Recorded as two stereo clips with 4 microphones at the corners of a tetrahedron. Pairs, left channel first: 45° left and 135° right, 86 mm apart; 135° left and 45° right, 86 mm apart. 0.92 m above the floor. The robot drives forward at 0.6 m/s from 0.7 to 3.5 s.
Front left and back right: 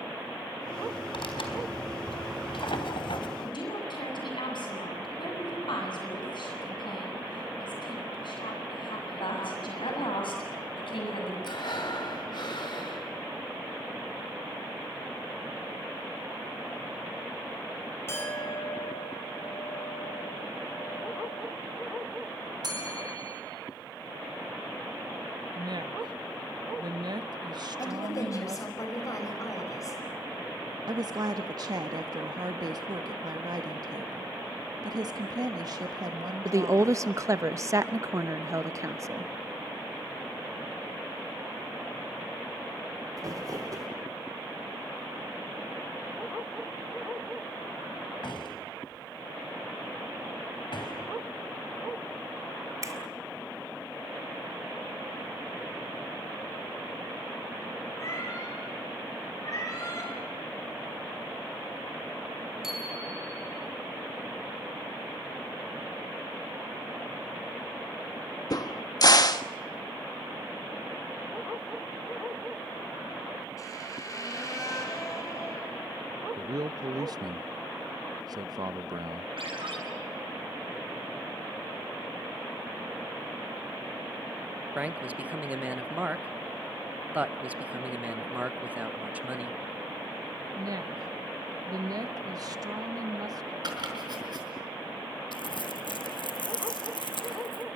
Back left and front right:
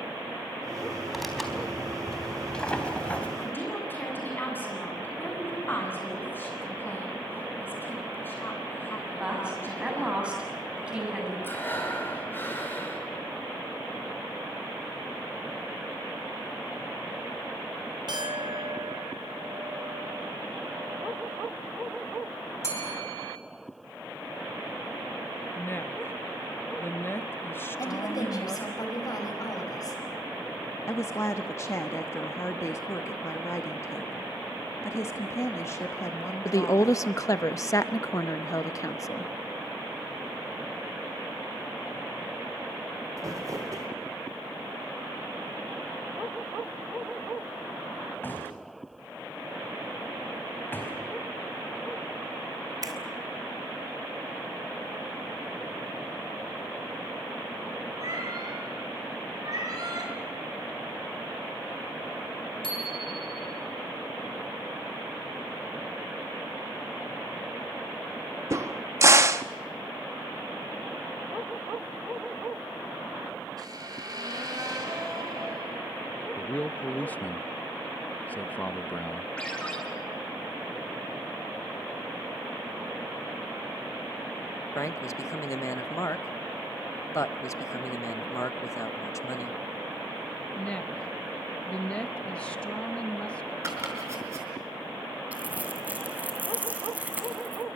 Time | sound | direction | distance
1.1 | tearing paper | 45° left | 4 m
3.4 | a woman speaking | 70° left | 8.5 m
9.2 | a man speaking | 35° left | 8.5 m
11.4 | breathing | 70° left | 4 m
18.1 | a clink | 15° right | 3.5 m
22.6 | a bell | 170° right | 5.5 m
25.6 | a woman speaking | 165° right | 1.3 m
27.8 | a woman speaking | 95° left | 6 m
30.9 | a woman speaking | 170° right | 1.2 m
36.5 | a woman speaking | straight behind | 0.8 m
43.2 | crumpling | 90° right | 4 m
48.2 | a door slam | 70° left | 5 m
52.8 | a finger snap | 85° right | 2.5 m
58.0 | a cat meowing | straight ahead | 8.5 m
62.6 | a bicycle bell | 140° left | 6 m
68.5 | a crack | 10° left | 1.2 m
73.6 | a squeak | 5° right | 4.5 m
76.4 | a man speaking | 155° right | 0.6 m
79.4 | a ringtone | 145° right | 7 m
84.8 | a man speaking | 160° left | 0.6 m
90.5 | a woman speaking | 150° right | 1.2 m
93.6 | chopping | 100° right | 5.5 m
95.3 | crumpling | 30° left | 3 m